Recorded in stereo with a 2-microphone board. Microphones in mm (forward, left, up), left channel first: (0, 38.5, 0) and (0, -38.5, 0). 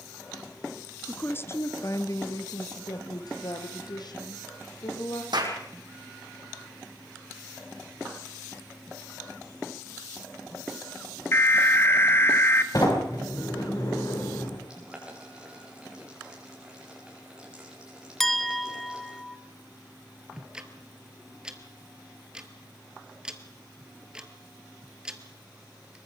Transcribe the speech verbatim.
The question of finding a reason to get into that edition is a lesson.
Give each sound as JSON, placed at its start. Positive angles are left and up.
{"t": 1.1, "sound": "a woman speaking", "side_deg": 20, "distance_m": 1.2}
{"t": 5.3, "sound": "a clap", "side_deg": -70, "distance_m": 5.0}
{"t": 11.3, "sound": "an alarm", "side_deg": 35, "distance_m": 1.5}
{"t": 12.7, "sound": "a sliding door", "side_deg": 50, "distance_m": 8.0}
{"t": 14.7, "sound": "boiling", "side_deg": -10, "distance_m": 8.5}
{"t": 18.2, "sound": "a clink", "side_deg": 5, "distance_m": 0.9}
{"t": 20.3, "sound": "ticking", "side_deg": -10, "distance_m": 1.9}